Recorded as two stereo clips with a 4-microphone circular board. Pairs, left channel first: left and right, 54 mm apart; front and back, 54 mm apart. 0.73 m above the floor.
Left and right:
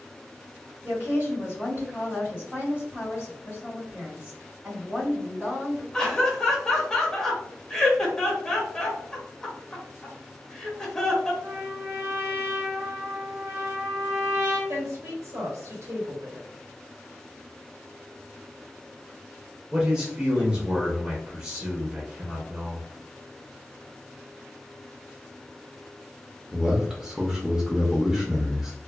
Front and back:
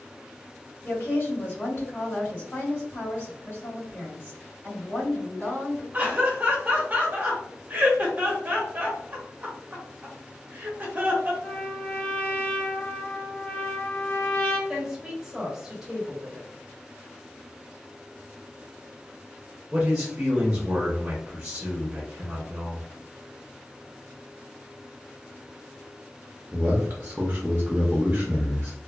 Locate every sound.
0.8 s a woman speaking: 35° right, 1.7 m
5.9 s laughter: 160° left, 0.7 m
11.4 s a trumpet: 45° right, 1.5 m
14.7 s a woman speaking: 100° right, 1.2 m
19.7 s a man speaking: 140° right, 0.7 m
26.5 s a man speaking: 160° right, 0.5 m